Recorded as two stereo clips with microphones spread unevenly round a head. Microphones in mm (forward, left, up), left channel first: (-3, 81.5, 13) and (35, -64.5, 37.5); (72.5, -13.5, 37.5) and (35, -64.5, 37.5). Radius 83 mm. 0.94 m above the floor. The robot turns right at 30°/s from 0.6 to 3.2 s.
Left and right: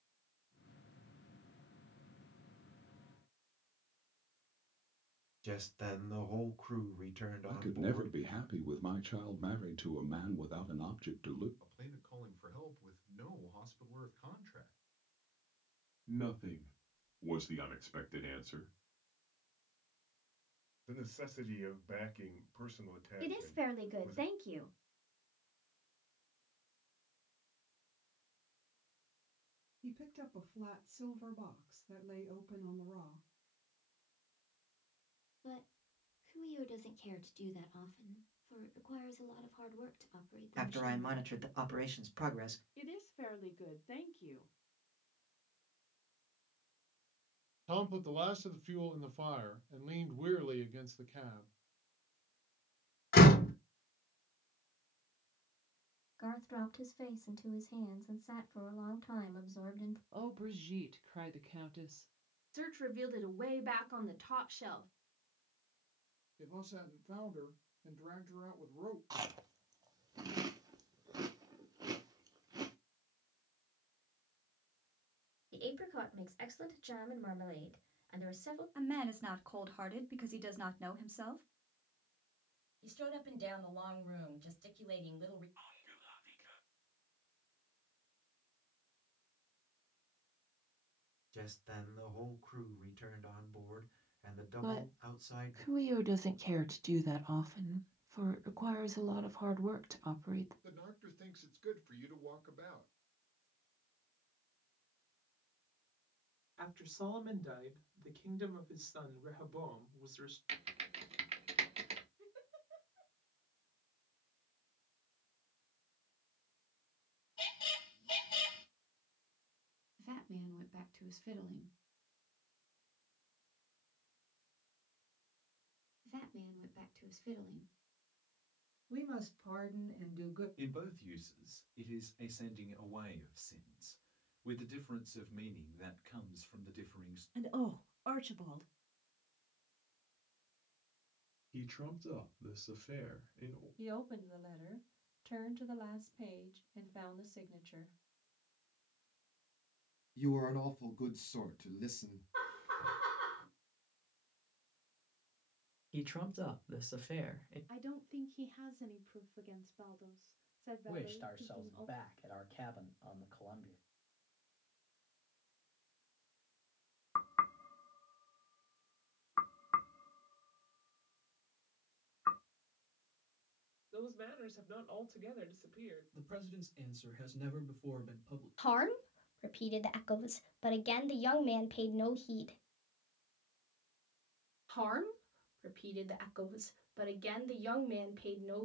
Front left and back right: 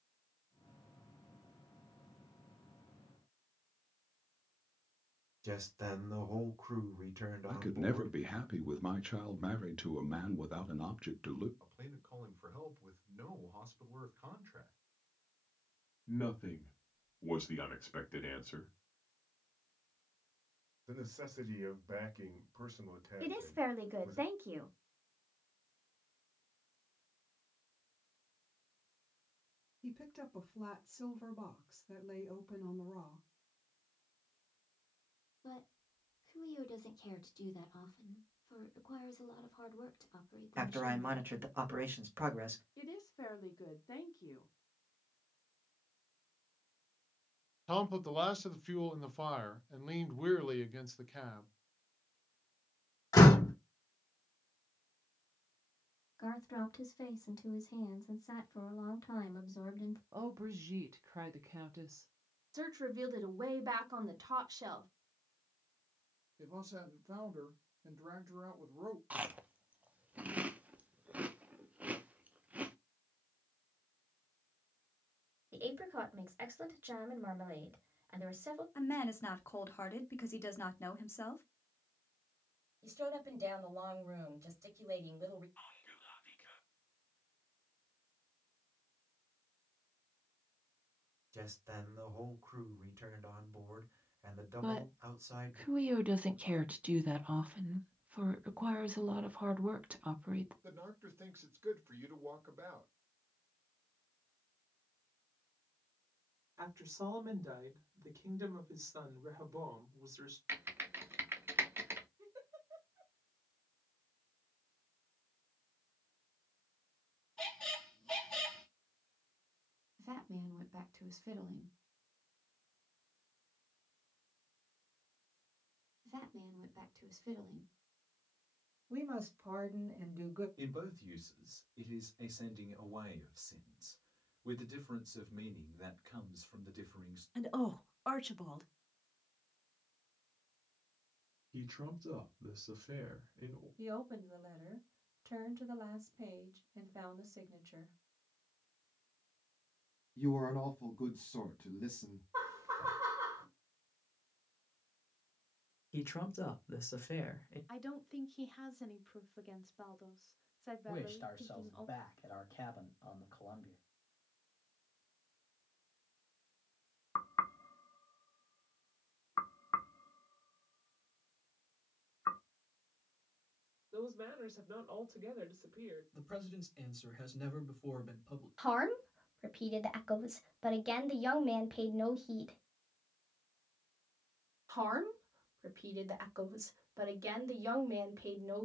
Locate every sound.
5.4 s a man speaking: 125° right, 1.5 m
7.5 s a man speaking: 75° right, 0.6 m
11.6 s a man speaking: 75° right, 2 m
16.1 s a man speaking: 5° right, 1.2 m
20.9 s a man speaking: 125° right, 1.4 m
23.2 s a woman speaking: 90° right, 1.0 m
29.8 s a woman speaking: 35° right, 1.2 m
35.4 s a woman speaking: 65° left, 0.9 m
40.6 s a man speaking: 75° right, 1.4 m
42.8 s a woman speaking: 65° left, 0.8 m
47.7 s a man speaking: 35° right, 0.8 m
53.1 s a door slam: 90° left, 1.0 m
56.2 s a woman speaking: 40° left, 1.2 m
60.1 s a woman speaking: 125° right, 0.5 m
62.5 s a woman speaking: 110° right, 1.2 m
66.4 s a woman speaking: 120° right, 0.8 m
69.1 s chewing: 125° right, 0.5 m
75.5 s a woman speaking: 70° right, 2 m
78.8 s a woman speaking: 5° left, 1.2 m
82.8 s a woman speaking: 90° right, 3 m
85.6 s whispering: 5° left, 1.1 m
91.3 s a man speaking: 90° right, 3 m
94.6 s a woman speaking: 135° right, 0.6 m
100.6 s a man speaking: 85° right, 1.8 m
106.6 s a woman speaking: 85° right, 3 m
110.5 s typing on a keyboard: 115° right, 0.8 m
112.2 s a giggle: 90° right, 3 m
117.4 s a squeak: 115° left, 0.9 m
120.0 s a woman speaking: 100° right, 1.1 m
126.0 s a woman speaking: 115° right, 2 m
128.9 s a man speaking: 75° right, 1.5 m
130.6 s a man speaking: 120° right, 2.5 m
137.3 s a woman speaking: 35° right, 1.1 m
141.5 s a man speaking: 130° right, 2.5 m
143.8 s a woman speaking: 140° right, 1.3 m
150.2 s a man speaking: 115° left, 0.7 m
152.3 s laughter: 90° right, 3 m
155.9 s a man speaking: 10° left, 1.4 m
157.7 s a woman speaking: 35° right, 1.3 m
160.9 s a man speaking: 20° left, 1.4 m
167.2 s knocking: 45° left, 0.5 m
173.9 s a woman speaking: 110° right, 2.5 m
176.1 s a man speaking: 30° right, 1.9 m
178.6 s a woman speaking: 150° left, 0.6 m
184.7 s a woman speaking: 95° right, 1.8 m